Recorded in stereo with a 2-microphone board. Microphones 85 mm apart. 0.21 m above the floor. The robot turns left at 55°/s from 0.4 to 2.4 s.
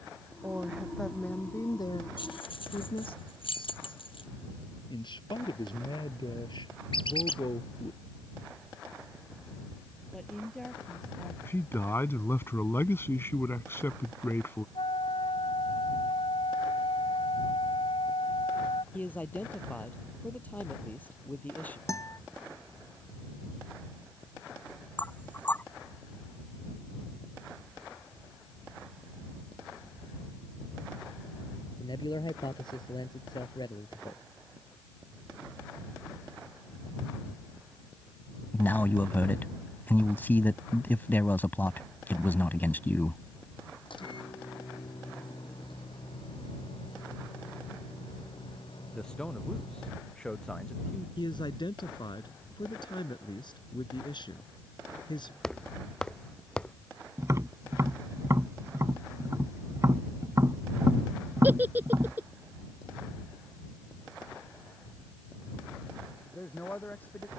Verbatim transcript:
Or have that man been their business? In spite of his mad dash, Bobo... But in darkness... If she died and left her a legacy, she would accept it gratefully. He is identified, for the time at least, with the issue. The nebular hypothesis lends itself readily to hope. Now you have heard it, and you will see that if there was a plot, it was not against you. The Stone of Luz showed signs of fusion. He is identified, for the time at least, with the issue. His... There's no other expedition.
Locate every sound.
0.4 s a woman speaking: 150° right; by 3.2 s 100° left
2.2 s keys jangling: 60° left (ahead or behind); by 4.3 s 75° left (ahead or behind)
4.9 s a man speaking: 60° left (ahead or behind)
6.9 s a squeak: 75° left (ahead or behind)
10.1 s a woman speaking: 5° left (ahead or behind)
11.4 s a man speaking: 25° left (ahead or behind)
14.8 s a flute: 80° left
18.9 s a man speaking: 20° left (ahead or behind)
21.9 s a guitar: 35° left (ahead or behind)
25.0 s knocking: 20° left (ahead or behind)
31.8 s a man speaking: 55° left (ahead or behind)
38.5 s a man speaking: 20° left (ahead or behind)
43.9 s a microwave: 65° left (ahead or behind)
48.9 s a man speaking: 10° left (ahead or behind)
51.2 s a man speaking: 60° left (ahead or behind)
55.4 s footsteps: 5° left (ahead or behind); by 56.8 s 10° left (ahead or behind)
57.2 s tapping: 35° right (ahead or behind)
61.4 s a giggle: 20° right (ahead or behind)
66.3 s a man speaking: 20° left (ahead or behind)